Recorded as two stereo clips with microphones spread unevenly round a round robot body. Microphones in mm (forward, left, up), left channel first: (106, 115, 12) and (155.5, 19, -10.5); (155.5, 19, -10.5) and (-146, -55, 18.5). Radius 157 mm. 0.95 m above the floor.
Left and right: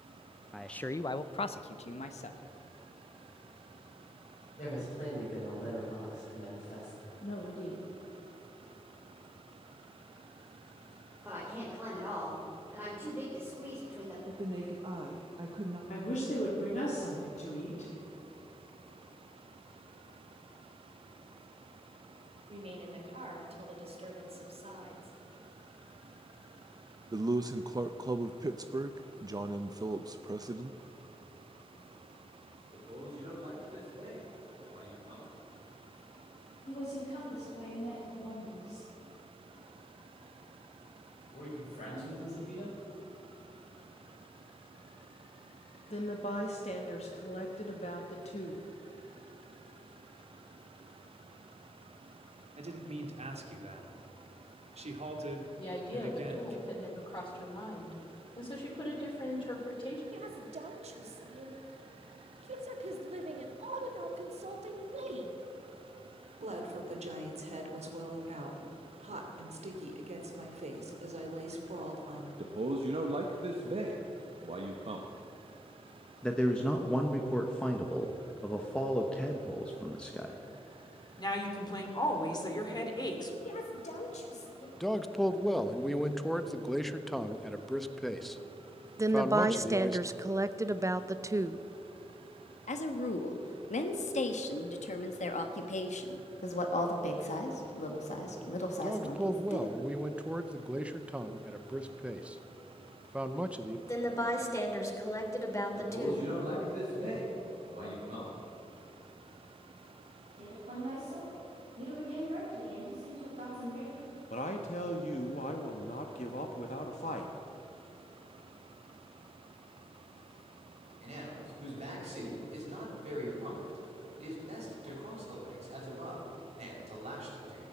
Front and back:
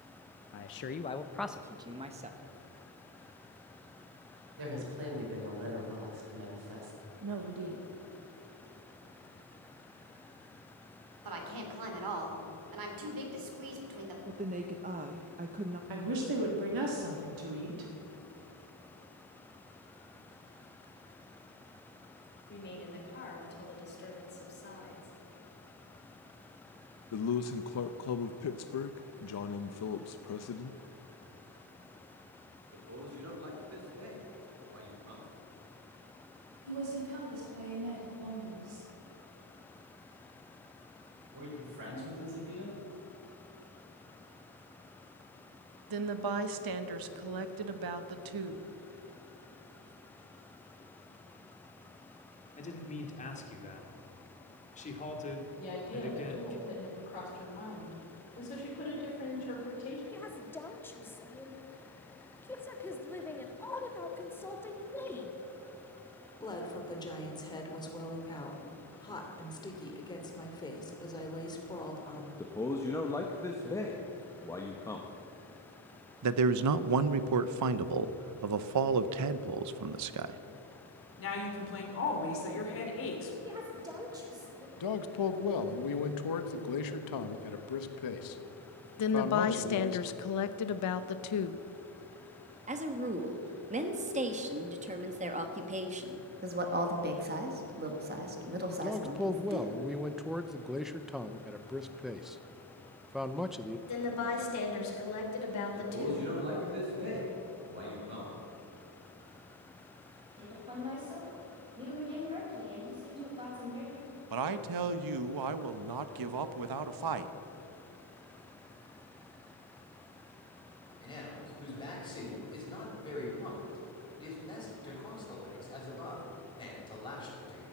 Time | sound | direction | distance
0.5 | a man speaking | 15° left | 0.6 m
4.6 | a woman speaking | 170° left | 4.5 m
7.1 | a woman speaking | 170° left | 1.2 m
11.2 | a woman speaking | 145° right | 3 m
14.2 | a woman speaking | 100° right | 0.7 m
15.9 | a woman speaking | 165° left | 1.7 m
22.5 | a woman speaking | 45° right | 4 m
27.1 | a man speaking | 15° right | 0.7 m
32.7 | a man speaking | 120° right | 3.5 m
36.6 | a woman speaking | straight behind | 5 m
41.3 | a man speaking | 160° left | 5 m
45.9 | a woman speaking | 170° left | 1.1 m
52.6 | a man speaking | 55° right | 2 m
55.6 | a woman speaking | 70° left | 4 m
60.1 | a woman speaking | 70° right | 1.7 m
66.4 | a woman speaking | 65° right | 2.5 m
72.4 | a man speaking | 65° right | 1.0 m
76.2 | a man speaking | 150° right | 0.7 m
81.2 | a woman speaking | 65° left | 2.5 m
83.5 | a woman speaking | 115° left | 3 m
84.8 | a man speaking | 25° left | 1.1 m
89.0 | a woman speaking | 10° right | 0.7 m
92.7 | a woman speaking | 125° left | 1.2 m
96.4 | a woman speaking | 135° left | 1.7 m
98.8 | a man speaking | 65° right | 0.6 m
103.9 | a woman speaking | 55° left | 3 m
105.7 | a man speaking | 110° right | 4.5 m
110.4 | a woman speaking | 95° right | 5.5 m
114.3 | a man speaking | 165° left | 0.8 m
121.0 | a man speaking | 60° right | 5.5 m